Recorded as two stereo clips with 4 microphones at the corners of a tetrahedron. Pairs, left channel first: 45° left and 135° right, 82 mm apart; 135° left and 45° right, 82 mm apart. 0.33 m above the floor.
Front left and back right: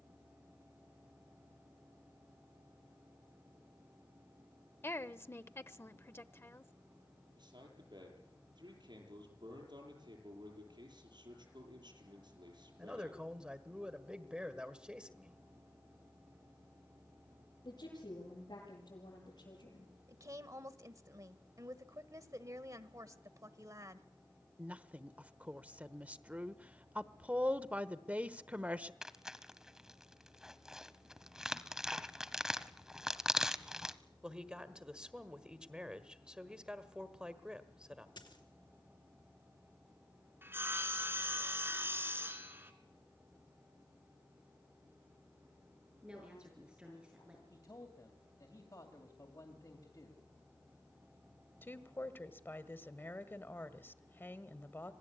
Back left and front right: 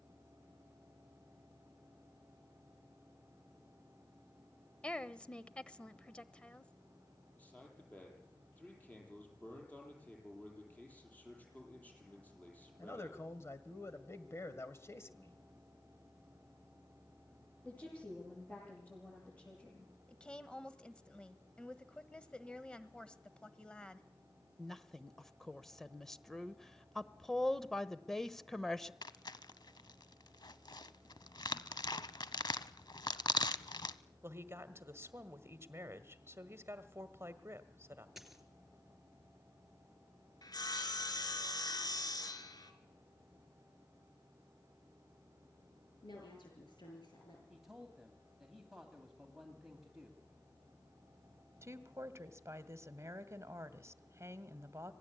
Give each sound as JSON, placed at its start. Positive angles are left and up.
{"t": 4.8, "sound": "a woman speaking", "azimuth_deg": 70, "distance_m": 0.9}
{"t": 7.4, "sound": "a man speaking", "azimuth_deg": -155, "distance_m": 8.5}
{"t": 12.8, "sound": "a man speaking", "azimuth_deg": 155, "distance_m": 1.8}
{"t": 17.6, "sound": "a woman speaking", "azimuth_deg": 65, "distance_m": 9.0}
{"t": 20.1, "sound": "a woman speaking", "azimuth_deg": -150, "distance_m": 1.3}
{"t": 24.6, "sound": "a woman speaking", "azimuth_deg": -150, "distance_m": 0.9}
{"t": 29.0, "sound": "tearing paper", "azimuth_deg": 145, "distance_m": 0.8}
{"t": 34.2, "sound": "a woman speaking", "azimuth_deg": -60, "distance_m": 1.4}
{"t": 38.2, "sound": "a dropped coin", "azimuth_deg": 45, "distance_m": 2.5}
{"t": 40.4, "sound": "sawing", "azimuth_deg": 165, "distance_m": 2.5}
{"t": 46.0, "sound": "a woman speaking", "azimuth_deg": 150, "distance_m": 7.0}
{"t": 47.5, "sound": "a man speaking", "azimuth_deg": 40, "distance_m": 2.5}
{"t": 51.6, "sound": "a woman speaking", "azimuth_deg": -10, "distance_m": 1.4}